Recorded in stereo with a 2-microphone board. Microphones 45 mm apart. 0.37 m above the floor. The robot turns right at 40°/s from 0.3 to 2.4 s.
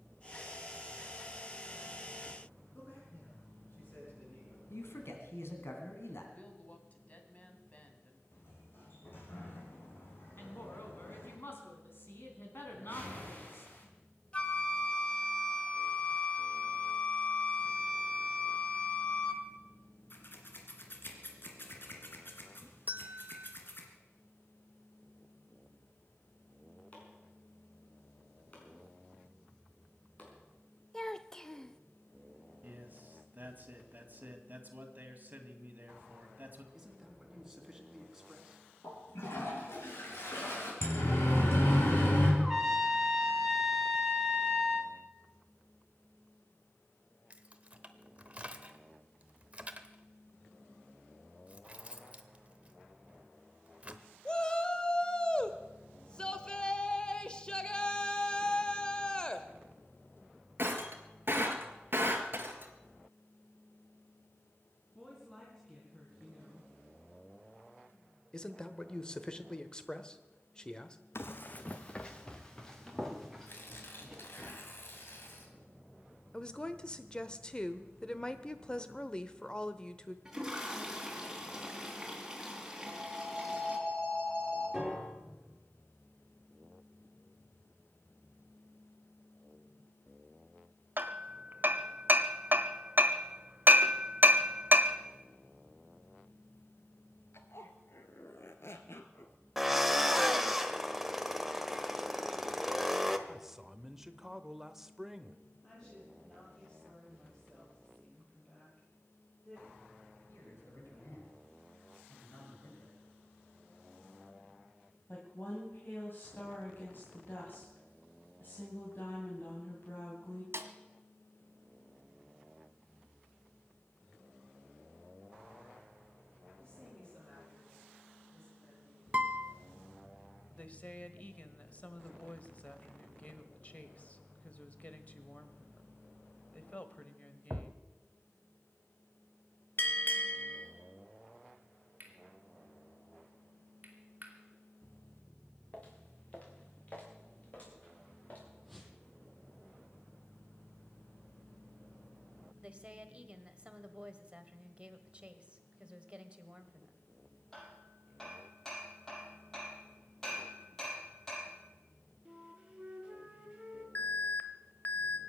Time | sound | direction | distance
2.7 | a man speaking | 50° left (ahead or behind) | 5 m
4.7 | a man speaking | 70° left (ahead or behind) | 2.5 m
6.3 | a woman speaking | 35° left (ahead or behind) | 2 m
8.3 | a sliding door | 55° left (ahead or behind) | 3.5 m
10.4 | a woman speaking | 55° left (ahead or behind) | 3.5 m
12.7 | a whoosh | 40° left (ahead or behind) | 3.5 m
14.3 | a flute | 25° left (ahead or behind) | 1.7 m
20.1 | scissors | 55° left (ahead or behind) | 2 m
22.9 | a bell | 40° right (ahead or behind) | 1.0 m
26.9 | chopping | 35° left (ahead or behind) | 4.5 m
30.9 | a child speaking | 15° left (ahead or behind) | 0.6 m
32.6 | a man speaking | 40° right (ahead or behind) | 2 m
36.7 | a man speaking | 10° right (ahead or behind) | 3.5 m
38.8 | a toilet flushing | 75° left (ahead or behind) | 6 m
40.8 | a siren | 70° left (ahead or behind) | 4 m
42.4 | a trumpet | 5° right (ahead or behind) | 2.5 m
47.3 | keys jangling | 30° right (ahead or behind) | 0.9 m
54.2 | a shout | 20° left (ahead or behind) | 1.1 m
60.6 | breaking glass | 50° right (ahead or behind) | 1.8 m
65.0 | a woman speaking | 5° left (ahead or behind) | 3 m
68.3 | a man speaking | 20° left (ahead or behind) | 1.0 m
71.2 | running footsteps | 65° left (ahead or behind) | 0.9 m
73.5 | tearing paper | 55° left (ahead or behind) | 2.5 m
76.3 | a woman speaking | 20° left (ahead or behind) | 0.9 m
80.2 | a toilet flushing | 10° right (ahead or behind) | 3.5 m
82.8 | a phone ringing | 20° left (ahead or behind) | 10 m
84.7 | a piano | 5° right (ahead or behind) | 5.5 m
91.0 | hammering | 50° right (ahead or behind) | 1.0 m
97.3 | a zipper | 75° left (ahead or behind) | 1.3 m
99.6 | a drill | 5° right (ahead or behind) | 1.0 m
103.3 | a man speaking | 5° right (ahead or behind) | 0.8 m
105.6 | a woman speaking | 15° left (ahead or behind) | 8.5 m
110.3 | a man speaking | 75° left (ahead or behind) | 7 m
115.1 | a woman speaking | 50° left (ahead or behind) | 3 m
120.5 | a snare drum | 70° right (ahead or behind) | 1.2 m
126.6 | a woman speaking | 25° left (ahead or behind) | 9.5 m
129.1 | a guitar | 35° right (ahead or behind) | 1.2 m
130.5 | a woman speaking | 35° left (ahead or behind) | 1.3 m
137.5 | a thud | 70° right (ahead or behind) | 0.8 m
139.8 | a bell | 50° left (ahead or behind) | 2.0 m
142.0 | cutlery clinking | 40° right (ahead or behind) | 2.5 m
145.7 | footsteps | 30° left (ahead or behind) | 3 m
148.6 | a whoosh | centre (ahead or behind) | 3 m
152.6 | a woman speaking | 30° right (ahead or behind) | 1.4 m
157.5 | hammering | 15° left (ahead or behind) | 5.5 m
162.2 | a flute | 25° right (ahead or behind) | 2.5 m
163.9 | an alarm | 45° left (ahead or behind) | 1.0 m